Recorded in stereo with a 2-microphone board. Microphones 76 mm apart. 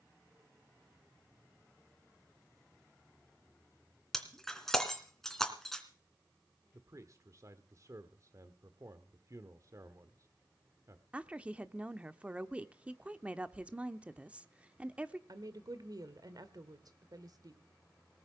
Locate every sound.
4.1 s breaking glass: 5° left (ahead or behind), 2.5 m
6.7 s a man speaking: 45° right (ahead or behind), 1.2 m
11.1 s a woman speaking: 15° right (ahead or behind), 0.9 m
15.3 s a woman speaking: 60° right (ahead or behind), 1.6 m